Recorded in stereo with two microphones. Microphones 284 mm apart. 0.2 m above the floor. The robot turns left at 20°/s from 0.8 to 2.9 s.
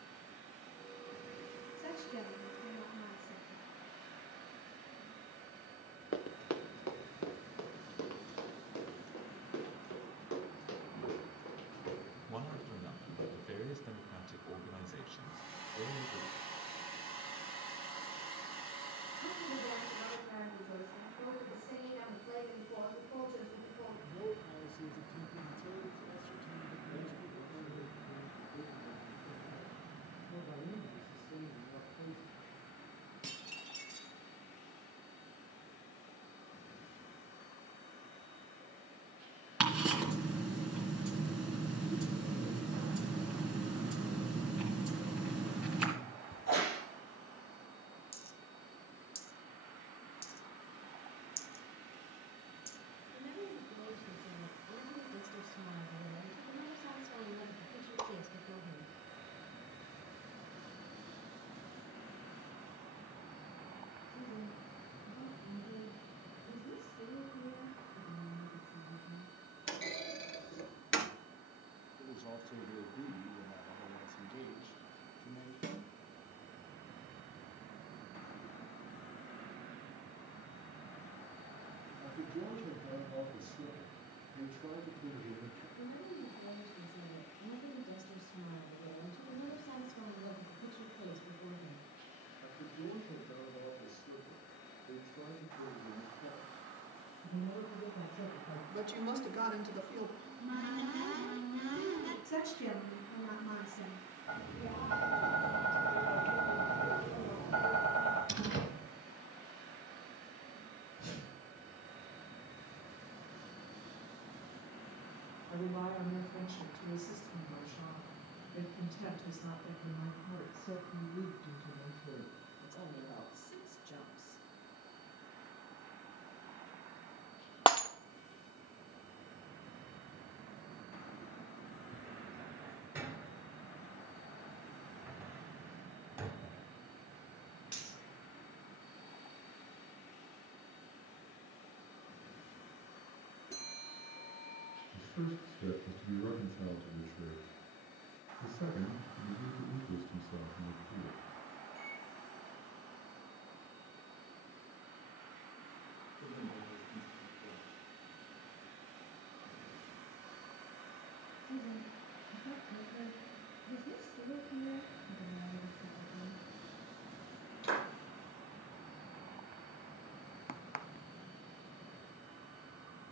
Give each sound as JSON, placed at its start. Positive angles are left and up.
{"t": 1.8, "sound": "a woman speaking", "side_deg": 30, "distance_m": 1.7}
{"t": 6.1, "sound": "running footsteps", "side_deg": 50, "distance_m": 0.8}
{"t": 10.9, "sound": "footsteps", "side_deg": 85, "distance_m": 5.5}
{"t": 12.3, "sound": "a man speaking", "side_deg": 0, "distance_m": 1.6}
{"t": 15.2, "sound": "a hair dryer", "side_deg": 20, "distance_m": 2.5}
{"t": 19.2, "sound": "a woman speaking", "side_deg": 65, "distance_m": 4.0}
{"t": 24.0, "sound": "a man speaking", "side_deg": 20, "distance_m": 1.9}
{"t": 26.9, "sound": "a man speaking", "side_deg": 75, "distance_m": 5.5}
{"t": 33.2, "sound": "dishes clattering", "side_deg": -30, "distance_m": 2.5}
{"t": 39.6, "sound": "ticking", "side_deg": -5, "distance_m": 2.5}
{"t": 46.3, "sound": "a crack", "side_deg": 65, "distance_m": 4.5}
{"t": 48.1, "sound": "a dropped coin", "side_deg": 20, "distance_m": 0.7}
{"t": 53.1, "sound": "a woman speaking", "side_deg": -35, "distance_m": 1.4}
{"t": 58.0, "sound": "a whoosh", "side_deg": -40, "distance_m": 1.0}
{"t": 64.1, "sound": "a woman speaking", "side_deg": 70, "distance_m": 3.5}
{"t": 69.7, "sound": "a clunk", "side_deg": 45, "distance_m": 1.3}
{"t": 72.0, "sound": "a man speaking", "side_deg": 15, "distance_m": 1.0}
{"t": 75.6, "sound": "a snare drum", "side_deg": -40, "distance_m": 1.2}
{"t": 82.0, "sound": "a man speaking", "side_deg": -20, "distance_m": 3.5}
{"t": 85.8, "sound": "a woman speaking", "side_deg": 80, "distance_m": 6.5}
{"t": 92.4, "sound": "a man speaking", "side_deg": 75, "distance_m": 4.5}
{"t": 97.2, "sound": "a man speaking", "side_deg": 65, "distance_m": 4.0}
{"t": 98.7, "sound": "a woman speaking", "side_deg": -40, "distance_m": 1.6}
{"t": 100.2, "sound": "a cupboard door", "side_deg": -50, "distance_m": 1.8}
{"t": 102.2, "sound": "a woman speaking", "side_deg": 65, "distance_m": 5.5}
{"t": 104.3, "sound": "tapping", "side_deg": 65, "distance_m": 3.5}
{"t": 108.3, "sound": "a door slam", "side_deg": 40, "distance_m": 2.0}
{"t": 111.0, "sound": "a whoosh", "side_deg": 70, "distance_m": 6.5}
{"t": 115.5, "sound": "a woman speaking", "side_deg": 75, "distance_m": 6.5}
{"t": 119.8, "sound": "a woman speaking", "side_deg": 40, "distance_m": 1.5}
{"t": 122.6, "sound": "a woman speaking", "side_deg": 45, "distance_m": 3.0}
{"t": 127.7, "sound": "breaking glass", "side_deg": 15, "distance_m": 0.9}
{"t": 131.9, "sound": "a cupboard door", "side_deg": -5, "distance_m": 1.5}
{"t": 137.7, "sound": "a dropped coin", "side_deg": 75, "distance_m": 5.5}
{"t": 143.5, "sound": "a bell", "side_deg": 10, "distance_m": 3.0}
{"t": 144.9, "sound": "a man speaking", "side_deg": 65, "distance_m": 4.0}
{"t": 151.8, "sound": "a microwave", "side_deg": 50, "distance_m": 4.0}
{"t": 156.2, "sound": "a woman speaking", "side_deg": 80, "distance_m": 6.0}
{"t": 161.4, "sound": "a woman speaking", "side_deg": 50, "distance_m": 3.0}
{"t": 167.6, "sound": "a clap", "side_deg": 75, "distance_m": 4.5}
{"t": 170.5, "sound": "a crack", "side_deg": 30, "distance_m": 0.6}